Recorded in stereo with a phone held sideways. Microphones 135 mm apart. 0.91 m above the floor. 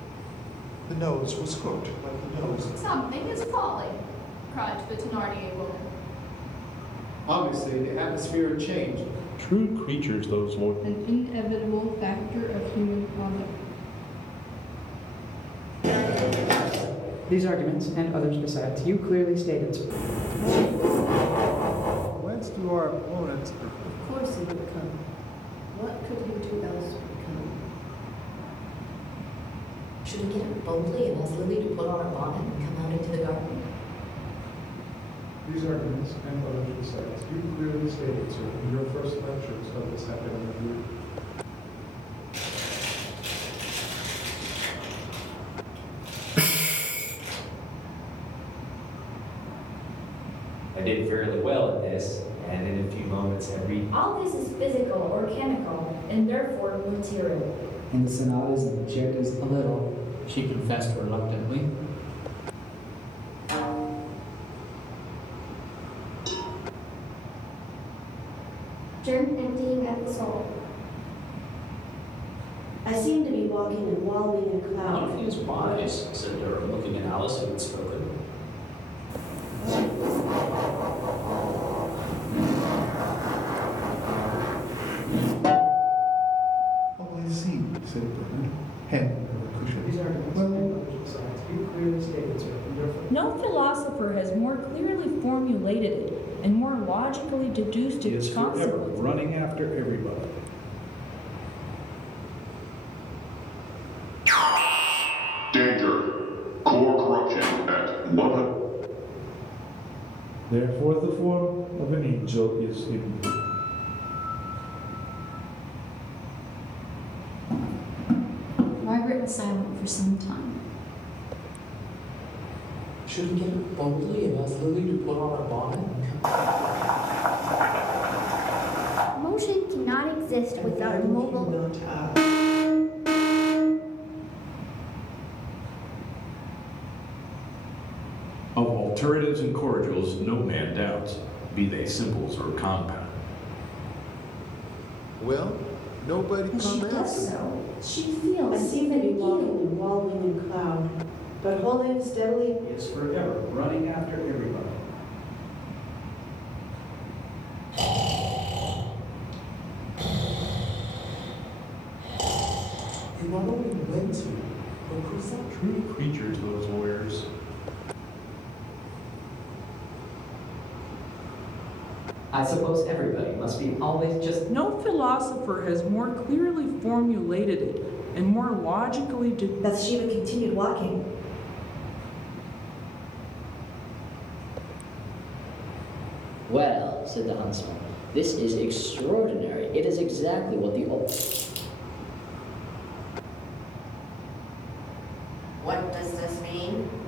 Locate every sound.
0.9 s a man speaking: 35° left (ahead or behind), 0.7 m; by 2.7 s 25° right (ahead or behind), 2 m
2.8 s a woman speaking: 20° left (ahead or behind), 1.5 m
7.3 s a man speaking: 70° right (ahead or behind), 1.3 m
9.4 s a man speaking: 45° left (ahead or behind), 0.6 m
10.8 s a woman speaking: 60° left (ahead or behind), 0.7 m
15.8 s a hiss: 60° right (ahead or behind), 0.8 m
17.3 s a man speaking: 10° left (ahead or behind), 0.7 m
19.9 s laughter: 15° left (ahead or behind), 0.7 m
22.2 s a man speaking: 20° right (ahead or behind), 0.6 m
23.8 s a woman speaking: 15° right (ahead or behind), 1.1 m
30.1 s a woman speaking: centre (ahead or behind), 2 m
35.5 s a man speaking: 10° left (ahead or behind), 2.5 m
42.3 s chewing: 55° right (ahead or behind), 2 m
46.4 s breathing: 10° right (ahead or behind), 0.6 m
50.7 s a man speaking: 45° right (ahead or behind), 2.5 m
53.9 s a woman speaking: 55° right (ahead or behind), 3 m
57.9 s a man speaking: 75° right (ahead or behind), 1.4 m
59.4 s a man speaking: 45° right (ahead or behind), 1.5 m
63.5 s a snare drum: 80° right, 1.7 m
66.3 s a cowbell: 25° right (ahead or behind), 0.9 m
69.0 s a woman speaking: 55° right (ahead or behind), 2 m
72.8 s a woman speaking: 30° right (ahead or behind), 2.5 m
74.8 s a man speaking: 40° right (ahead or behind), 2.5 m
79.1 s laughter: 25° right (ahead or behind), 0.9 m
85.4 s a guitar: 30° right (ahead or behind), 2 m
87.0 s a man speaking: 55° right (ahead or behind), 1.1 m
89.8 s a man speaking: 40° right (ahead or behind), 2.5 m
93.1 s a woman speaking: 50° left (ahead or behind), 0.6 m
98.0 s a man speaking: 55° right (ahead or behind), 0.9 m
104.3 s an alarm: 30° right (ahead or behind), 1.4 m
107.4 s a clap: 35° right (ahead or behind), 3 m
110.5 s a man speaking: 50° right (ahead or behind), 0.7 m
113.2 s a guitar: 75° right (ahead or behind), 2 m
117.5 s footsteps: centre (ahead or behind), 2.5 m
118.8 s a woman speaking: 20° left (ahead or behind), 1.1 m
123.1 s a woman speaking: 40° right (ahead or behind), 2.5 m
126.2 s boiling: 25° right (ahead or behind), 1.3 m
129.2 s a woman speaking: 20° left (ahead or behind), 0.6 m
130.6 s a woman speaking: 60° right (ahead or behind), 2 m
132.2 s an alarm: 5° left (ahead or behind), 1.3 m
138.6 s a man speaking: 25° left (ahead or behind), 1.2 m
145.2 s a man speaking: 30° left (ahead or behind), 0.5 m
146.5 s a woman speaking: 25° left (ahead or behind), 1.1 m
148.5 s a woman speaking: 35° right (ahead or behind), 2.5 m
152.6 s a man speaking: 35° right (ahead or behind), 2.5 m
157.7 s snoring: 65° right (ahead or behind), 1.5 m
163.1 s a woman speaking: 20° right (ahead or behind), 3 m
165.5 s a man speaking: 25° left (ahead or behind), 1.1 m
172.3 s a man speaking: 5° left (ahead or behind), 3 m
174.5 s a woman speaking: centre (ahead or behind), 0.6 m
179.6 s a woman speaking: 20° left (ahead or behind), 1.0 m
186.5 s a man speaking: 50° right (ahead or behind), 1.1 m
191.1 s crumpling: 15° left (ahead or behind), 1.4 m
195.6 s a woman speaking: 10° right (ahead or behind), 3 m